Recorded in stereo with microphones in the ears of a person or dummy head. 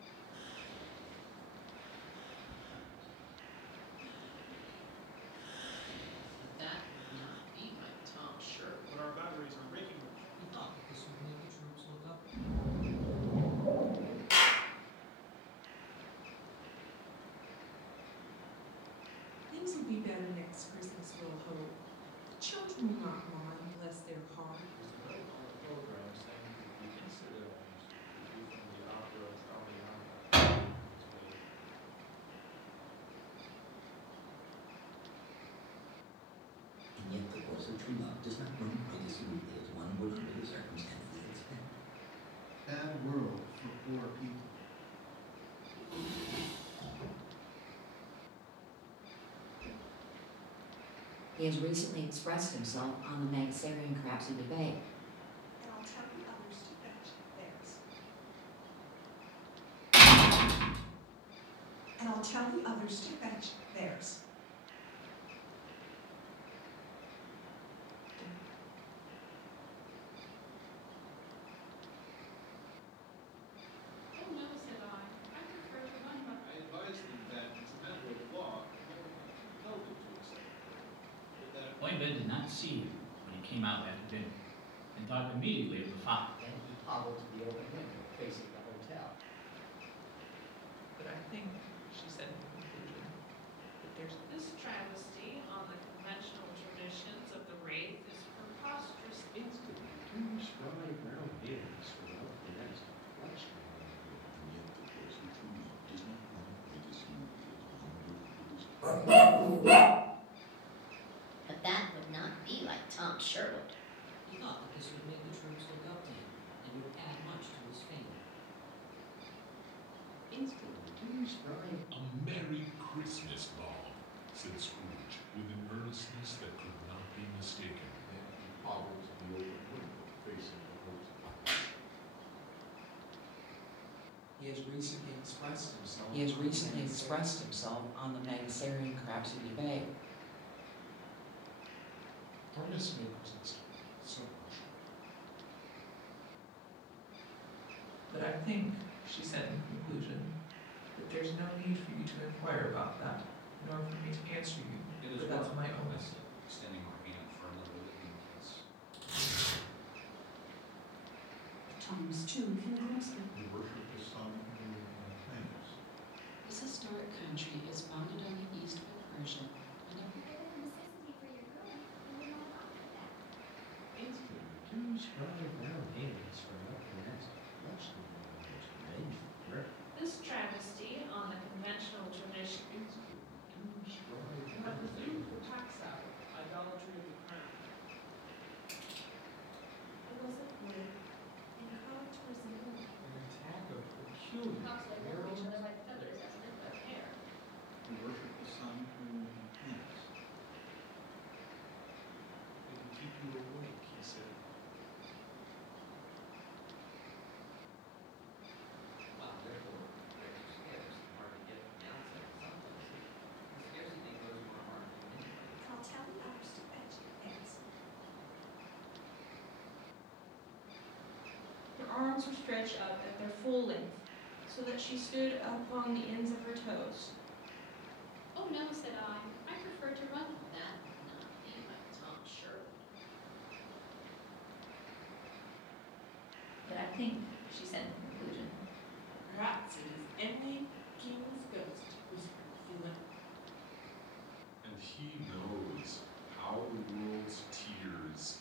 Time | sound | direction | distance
0.3 | whispering | 75° right (ahead or behind) | 1.1 m
6.4 | a woman speaking | 50° right (ahead or behind) | 0.7 m
8.9 | a man speaking | 65° right (ahead or behind) | 0.8 m
10.4 | a man speaking | 80° right | 1.7 m
12.3 | a splash | 30° right (ahead or behind) | 1.7 m
14.3 | a clap | 60° left (ahead or behind) | 0.6 m
19.5 | a woman speaking | 70° right (ahead or behind) | 0.8 m
24.7 | a man speaking | 35° right (ahead or behind) | 1.2 m
30.3 | a door slam | 25° right (ahead or behind) | 0.6 m
37.0 | a man speaking | 75° right (ahead or behind) | 1.5 m
42.7 | a man speaking | 75° right (ahead or behind) | 1.2 m
45.8 | a drawer | 25° right (ahead or behind) | 0.7 m
49.6 | knocking | 60° right (ahead or behind) | 1.1 m
51.4 | a woman speaking | 85° right | 1.1 m
55.6 | a woman speaking | 15° left (ahead or behind) | 0.5 m
59.9 | a door slam | 60° right (ahead or behind) | 0.7 m
62.0 | a woman speaking | 65° right (ahead or behind) | 1.4 m
68.2 | a snare drum | 50° right (ahead or behind) | 1.7 m
74.2 | a woman speaking | 45° right (ahead or behind) | 1.0 m
76.4 | a man speaking | 20° right (ahead or behind) | 0.8 m
81.8 | a man speaking | 55° right (ahead or behind) | 0.7 m
86.4 | a man speaking | centre (ahead or behind) | 0.6 m
91.0 | a woman speaking | 5° left (ahead or behind) | 0.5 m
94.3 | a woman speaking | 35° right (ahead or behind) | 1.0 m
99.3 | a man speaking | 5° right (ahead or behind) | 0.8 m
104.3 | a man speaking | 30° right (ahead or behind) | 0.8 m
108.8 | a dog barking | 55° right (ahead or behind) | 1.8 m
111.5 | a woman speaking | 10° left (ahead or behind) | 0.6 m
114.3 | a man speaking | 80° right | 1.3 m
120.3 | a man speaking | 45° right (ahead or behind) | 0.8 m
121.9 | a man speaking | 35° right (ahead or behind) | 0.6 m
128.1 | a man speaking | 80° right | 1.7 m
131.2 | a crack | 5° right (ahead or behind) | 0.8 m
134.4 | a woman speaking | 50° right (ahead or behind) | 1.0 m
136.1 | a woman speaking | 5° left (ahead or behind) | 0.6 m
142.5 | a man speaking | 70° right (ahead or behind) | 0.7 m
148.1 | a woman speaking | 70° right (ahead or behind) | 1.3 m
155.0 | a man speaking | 80° right | 1.3 m
158.9 | tearing paper | 75° right (ahead or behind) | 1.7 m
161.7 | a woman speaking | 40° right (ahead or behind) | 1.1 m
163.3 | a man speaking | 85° right | 1.5 m
166.4 | a woman speaking | 30° left (ahead or behind) | 0.6 m
170.1 | a woman speaking | 80° right | 1.4 m
174.0 | a man speaking | 80° right | 1.7 m
179.9 | a woman speaking | 30° right (ahead or behind) | 1.3 m
182.7 | a man speaking | 5° left (ahead or behind) | 0.7 m
184.5 | a woman speaking | 35° right (ahead or behind) | 0.7 m
188.7 | crushing | centre (ahead or behind) | 0.9 m
190.1 | a woman speaking | 75° right (ahead or behind) | 1.4 m
193.0 | a man speaking | 35° right (ahead or behind) | 0.9 m
194.6 | a woman speaking | 30° right (ahead or behind) | 1.1 m
197.8 | a man speaking | 70° right (ahead or behind) | 0.9 m
202.7 | a man speaking | 50° right (ahead or behind) | 0.8 m
209.2 | a man speaking | 50° right (ahead or behind) | 1.0 m
215.6 | a woman speaking | 60° right (ahead or behind) | 1.4 m
221.8 | a woman speaking | 65° right (ahead or behind) | 1.0 m
228.3 | a woman speaking | 60° left (ahead or behind) | 0.6 m
230.3 | a woman speaking | 45° right (ahead or behind) | 0.6 m
236.7 | a woman speaking | 35° left (ahead or behind) | 0.6 m
239.3 | a woman speaking | 75° left (ahead or behind) | 0.5 m
244.6 | a man speaking | 70° right (ahead or behind) | 1.5 m